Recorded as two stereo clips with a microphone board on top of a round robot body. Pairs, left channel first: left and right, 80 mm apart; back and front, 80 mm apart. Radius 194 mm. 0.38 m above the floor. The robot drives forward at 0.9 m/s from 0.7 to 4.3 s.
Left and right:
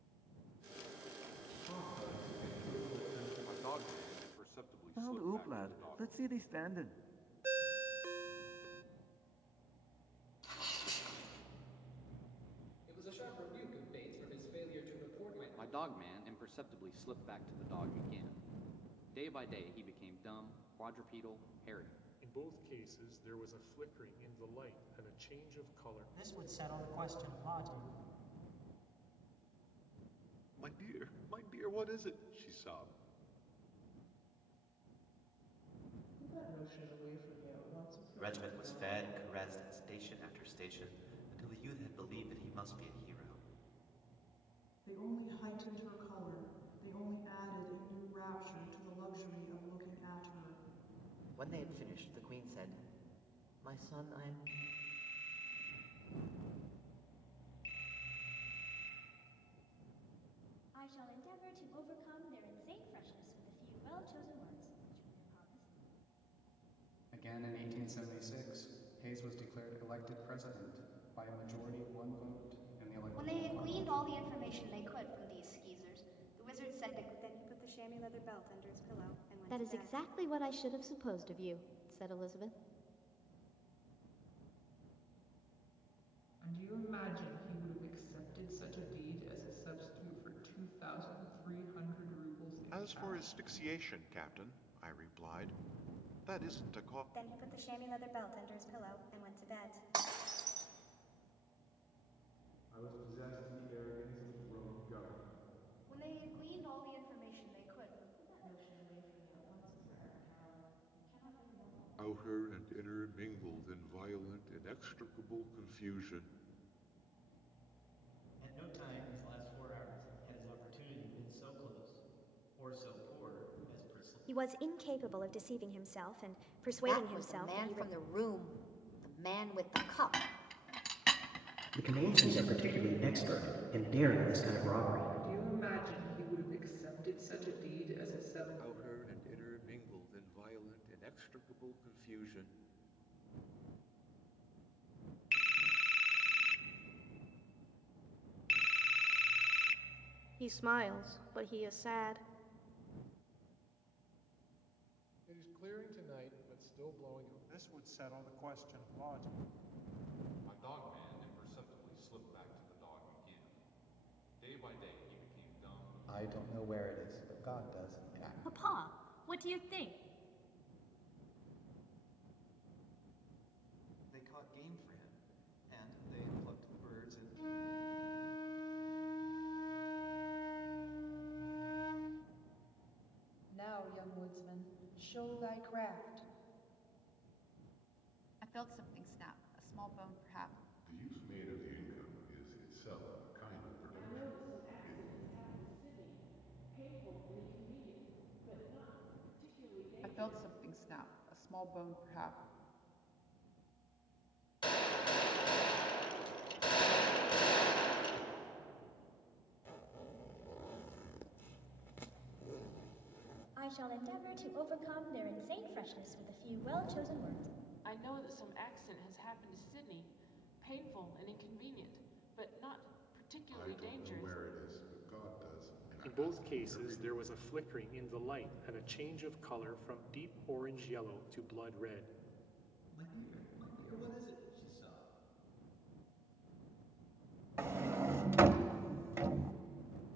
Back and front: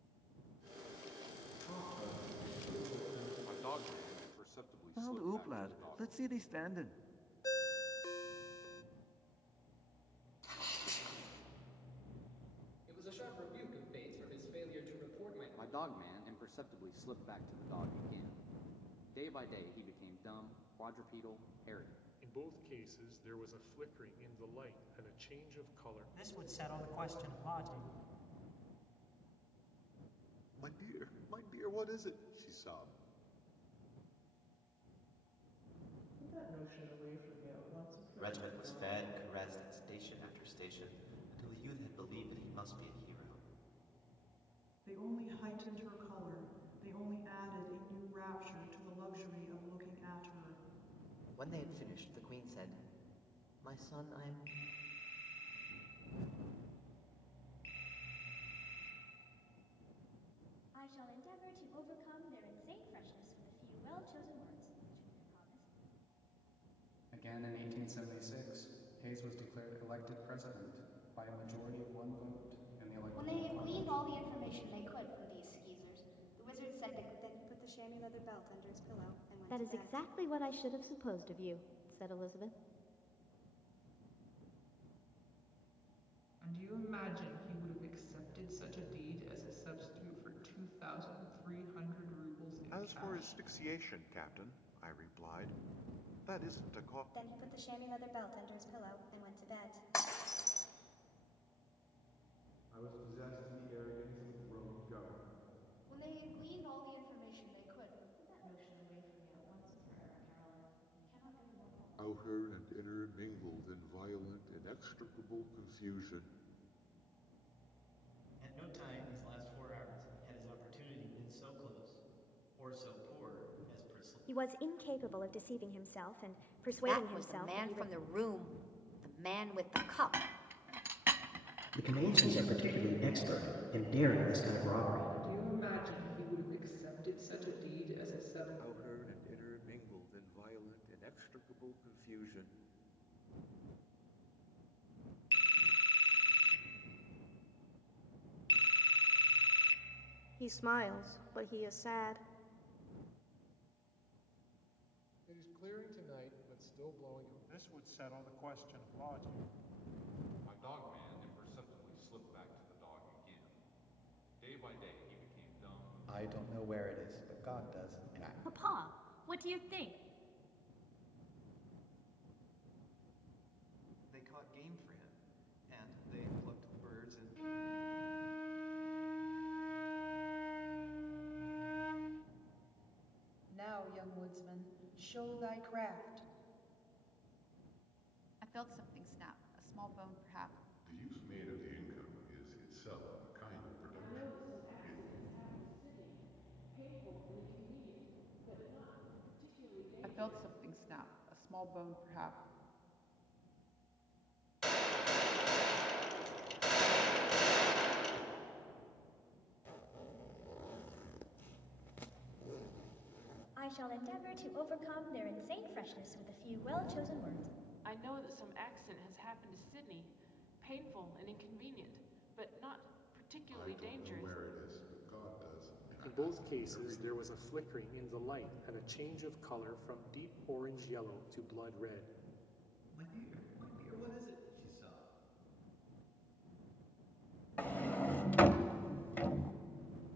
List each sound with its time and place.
1.5 s a man speaking: 140° left, 6.5 m; by 3.4 s 150° left, 8 m
3.5 s a man speaking: 105° left, 1.2 m; by 6.0 s 145° left, 1.5 m
5.0 s a man speaking: 70° right, 0.9 m
7.4 s a ringtone: 145° right, 0.6 m
10.4 s a sneeze: 125° left, 5 m
12.9 s a man speaking: 105° left, 7.5 m
15.6 s a man speaking: 170° left, 0.9 m
22.2 s a man speaking: 100° left, 1.9 m
26.1 s a man speaking: 125° right, 3 m
30.6 s a man speaking: 160° left, 1.3 m
36.2 s a woman speaking: 65° left, 8.5 m
38.2 s a man speaking: 170° left, 3.5 m
44.9 s a woman speaking: 70° left, 4.5 m
51.4 s a man speaking: 150° right, 3 m
54.5 s a phone ringing: 120° left, 7 m
60.7 s a woman speaking: 125° left, 3.5 m
67.1 s a man speaking: 125° left, 3 m
73.2 s a woman speaking: 175° right, 5 m
77.2 s a woman speaking: 150° left, 1.9 m
79.5 s a woman speaking: 160° left, 1.0 m
86.4 s a woman speaking: 85° left, 5 m
92.7 s a man speaking: 165° right, 0.8 m
97.1 s a woman speaking: 145° left, 2.5 m
99.9 s breaking glass: 130° right, 3 m
102.7 s a man speaking: 110° left, 5.5 m
105.9 s a woman speaking: 155° left, 5 m
108.2 s a woman speaking: 100° left, 5 m
112.0 s a man speaking: 170° left, 1.3 m
118.4 s a man speaking: 95° left, 6 m
124.3 s a woman speaking: 160° right, 1.0 m
126.9 s a woman speaking: 80° left, 1.1 m
129.8 s a clink: 20° left, 0.9 m
131.8 s a man speaking: 165° left, 4.5 m
135.1 s a woman speaking: 155° left, 9.5 m
138.6 s a man speaking: 165° left, 1.5 m
145.3 s a phone ringing: 175° right, 0.9 m
150.4 s a woman speaking: 150° right, 0.9 m
155.3 s a man speaking: 155° right, 3 m
157.5 s a man speaking: 130° right, 1.9 m
160.4 s a man speaking: 110° left, 3.5 m
166.1 s a man speaking: 85° left, 1.9 m
168.4 s a woman speaking: 45° left, 1.3 m
174.1 s a man speaking: 70° left, 2.5 m
177.4 s a flute: 105° left, 0.6 m
183.5 s a woman speaking: 85° left, 3 m
188.4 s a woman speaking: 55° left, 1.3 m
190.8 s a man speaking: 95° left, 8 m
193.9 s a woman speaking: 145° left, 9 m
200.0 s a woman speaking: 60° left, 1.2 m
204.6 s a gunshot: 95° left, 3 m
209.7 s a zipper: 135° left, 1.5 m
213.6 s a woman speaking: 135° right, 2.5 m
217.8 s a woman speaking: 65° left, 1.6 m
223.5 s a man speaking: 130° left, 5.5 m
226.0 s a man speaking: 165° left, 1.8 m
232.9 s a man speaking: 70° left, 6.5 m
237.6 s a sliding door: 125° right, 1.2 m